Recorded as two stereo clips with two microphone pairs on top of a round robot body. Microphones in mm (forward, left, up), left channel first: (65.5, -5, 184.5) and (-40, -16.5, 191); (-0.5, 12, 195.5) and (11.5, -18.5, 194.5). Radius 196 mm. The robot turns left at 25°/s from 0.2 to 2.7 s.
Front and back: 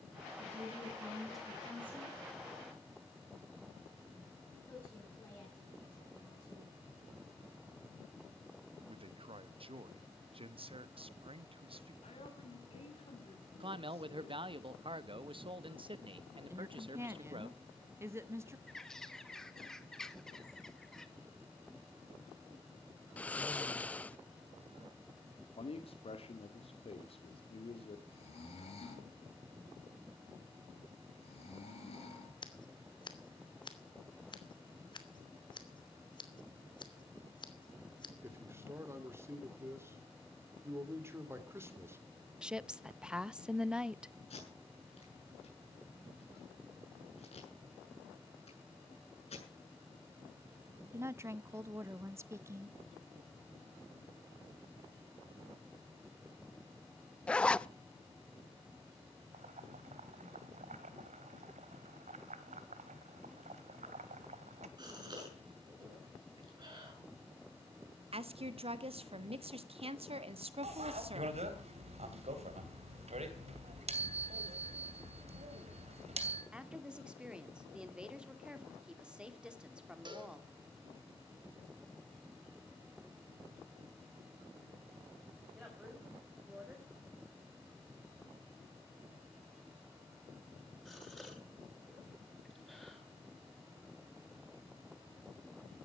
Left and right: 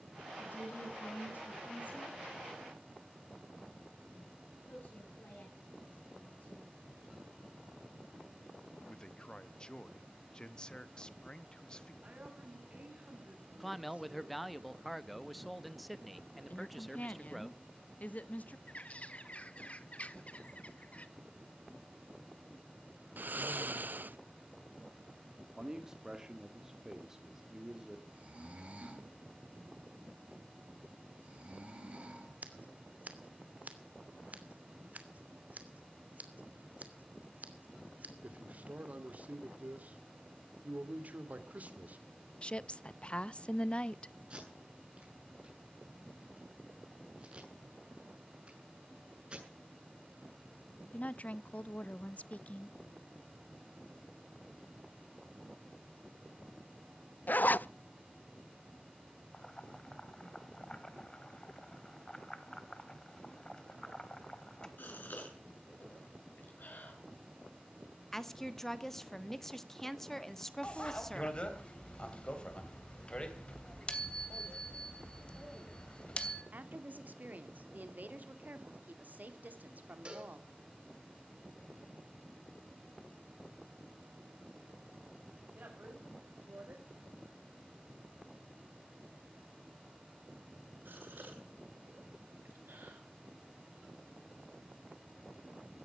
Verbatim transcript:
With a cry of joy, Genseric sprang to his feet. Clonmel, with her valuable cargo, was sold in Sydney, and the purchaser, Mister Grote. Is it Mister The funny expression of his face was he as if If you start on receipt of this, you will reach here by Christmas. Ships that pass in the night. Do not drink cold water when speaking. Ask your druggist for Mixer's Cancer and Scrofula syrup. You want to do it? I'll go for it, man. Ready? After this experience, the invaders were careful to keep a safe distance from the wall. Yeah, Bruce, you ordered?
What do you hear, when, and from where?
0.4 s a woman speaking: 120° left, 8 m; by 2.2 s 75° left, 8 m
4.7 s a woman speaking: 80° left, 7 m
8.9 s a man speaking: 170° left, 1.1 m
12.0 s a woman speaking: 20° right, 7 m
13.6 s a man speaking: 160° right, 1.3 m
16.5 s a woman speaking: 125° left, 1.3 m
18.7 s a bird: 85° left, 1.5 m
23.2 s snoring: 65° right, 0.7 m
25.4 s a man speaking: straight ahead, 2.0 m
28.1 s snoring: 20° right, 6 m
32.4 s scissors: 35° right, 3 m
38.2 s a man speaking: 105° right, 3 m
42.4 s a woman speaking: 105° left, 0.9 m
44.3 s tape being pulled: 10° right, 7.5 m
50.9 s a woman speaking: 125° left, 0.7 m
57.3 s a zipper: 85° left, 0.6 m
59.3 s boiling: straight behind, 0.9 m
64.8 s a gasp: 135° left, 7 m
68.1 s a woman speaking: 170° right, 1.6 m
70.6 s a bicycle bell: 170° left, 2.5 m
76.5 s a woman speaking: 90° right, 2.5 m
80.0 s a cowbell: 130° right, 3.5 m
85.5 s a woman speaking: 90° right, 4.5 m
90.8 s a gasp: 80° right, 10 m